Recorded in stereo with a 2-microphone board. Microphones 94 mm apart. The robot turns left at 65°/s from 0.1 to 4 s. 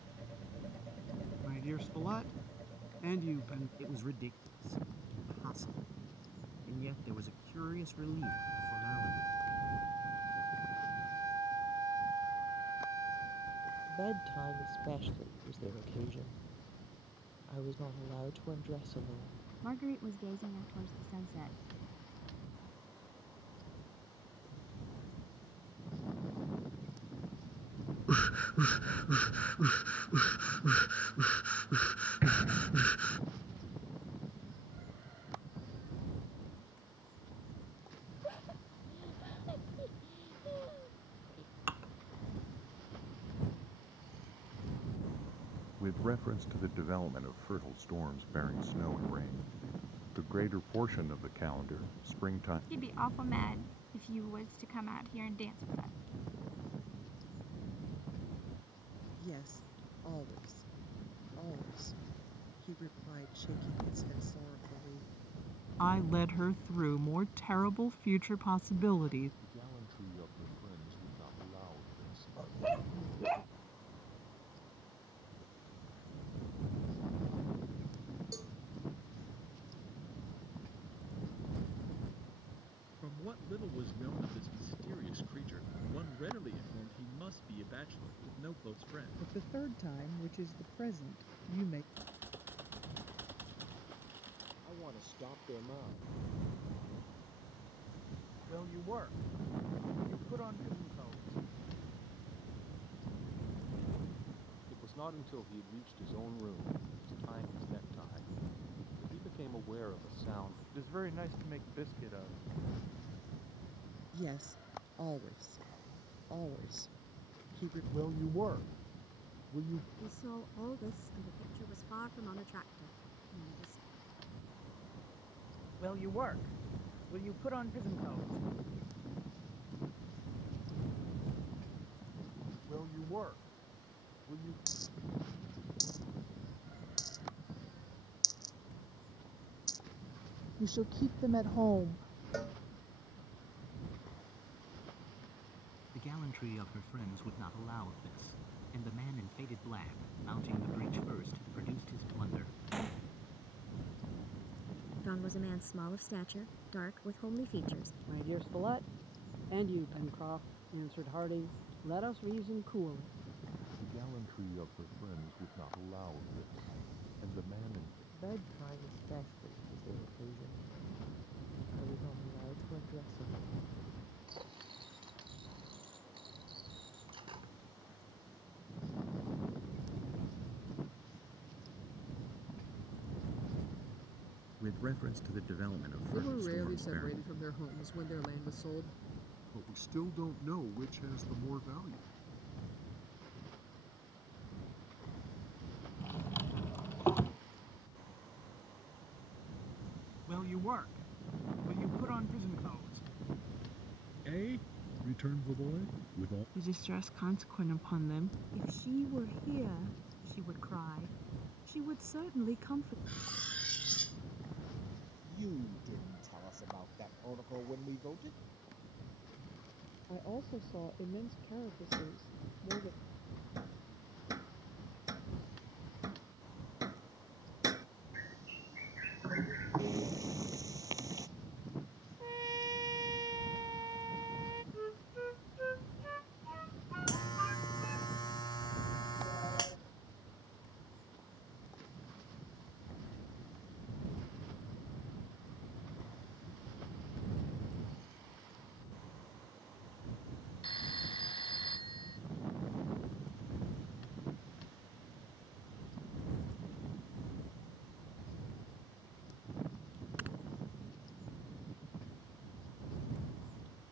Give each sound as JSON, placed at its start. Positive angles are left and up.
{"t": 1.4, "sound": "a man speaking", "side_deg": -10}
{"t": 3.8, "sound": "a man speaking", "side_deg": -35}
{"t": 8.2, "sound": "a trumpet", "side_deg": -40}
{"t": 13.9, "sound": "a woman speaking", "side_deg": 0}
{"t": 19.6, "sound": "a woman speaking", "side_deg": -15}
{"t": 28.1, "sound": "breathing", "side_deg": 15}
{"t": 32.2, "sound": "an explosion", "side_deg": -25}
{"t": 38.2, "sound": "laughter", "side_deg": 15}
{"t": 41.7, "sound": "dishes clattering", "side_deg": -30}
{"t": 45.8, "sound": "a man speaking", "side_deg": -40}
{"t": 52.7, "sound": "a woman speaking", "side_deg": 15}
{"t": 59.2, "sound": "a woman speaking", "side_deg": 55}
{"t": 65.8, "sound": "a woman speaking", "side_deg": 25}
{"t": 69.4, "sound": "a man speaking", "side_deg": -75}
{"t": 72.4, "sound": "a dog barking", "side_deg": 5}
{"t": 78.3, "sound": "a cowbell", "side_deg": -40}
{"t": 83.0, "sound": "a man speaking", "side_deg": -15}
{"t": 89.2, "sound": "a woman speaking", "side_deg": 35}
{"t": 91.9, "sound": "typing on a keyboard", "side_deg": -25}
{"t": 94.6, "sound": "a man speaking", "side_deg": -60}
{"t": 98.5, "sound": "a woman speaking", "side_deg": -40}
{"t": 104.7, "sound": "a man speaking", "side_deg": 15}
{"t": 110.7, "sound": "a man speaking", "side_deg": -35}
{"t": 114.1, "sound": "a woman speaking", "side_deg": -55}
{"t": 117.9, "sound": "a woman speaking", "side_deg": -50}
{"t": 120.0, "sound": "a woman speaking", "side_deg": 30}
{"t": 125.8, "sound": "a woman speaking", "side_deg": 10}
{"t": 132.7, "sound": "a woman speaking", "side_deg": -30}
{"t": 134.7, "sound": "a dropped coin", "side_deg": 50}
{"t": 140.6, "sound": "a woman speaking", "side_deg": -55}
{"t": 142.3, "sound": "a cowbell", "side_deg": 0}
{"t": 145.9, "sound": "a man speaking", "side_deg": 20}
{"t": 152.7, "sound": "a gunshot", "side_deg": 0}
{"t": 155.0, "sound": "a woman speaking", "side_deg": 25}
{"t": 158.1, "sound": "a man speaking", "side_deg": -70}
{"t": 163.8, "sound": "a man speaking", "side_deg": -70}
{"t": 168.1, "sound": "a woman speaking", "side_deg": 30}
{"t": 174.3, "sound": "cutlery clinking", "side_deg": -75}
{"t": 184.6, "sound": "a man speaking", "side_deg": -35}
{"t": 186.1, "sound": "a man speaking", "side_deg": 45}
{"t": 189.5, "sound": "a man speaking", "side_deg": -35}
{"t": 196.0, "sound": "a drawer", "side_deg": 25}
{"t": 200.3, "sound": "a woman speaking", "side_deg": -20}
{"t": 204.2, "sound": "a man speaking", "side_deg": -5}
{"t": 206.6, "sound": "a woman speaking", "side_deg": -10}
{"t": 208.6, "sound": "a woman speaking", "side_deg": -30}
{"t": 213.1, "sound": "cutlery clinking", "side_deg": 15}
{"t": 215.2, "sound": "a man speaking", "side_deg": -45}
{"t": 220.1, "sound": "a woman speaking", "side_deg": 65}
{"t": 221.9, "sound": "tapping", "side_deg": -40}
{"t": 228.1, "sound": "a bird", "side_deg": -35}
{"t": 229.8, "sound": "breathing", "side_deg": -40}
{"t": 232.2, "sound": "a trumpet", "side_deg": -50}
{"t": 234.7, "sound": "a flute", "side_deg": 5}
{"t": 237.1, "sound": "a buzzer", "side_deg": 55}
{"t": 250.6, "sound": "a phone ringing", "side_deg": 75}
{"t": 260.2, "sound": "snoring", "side_deg": -25}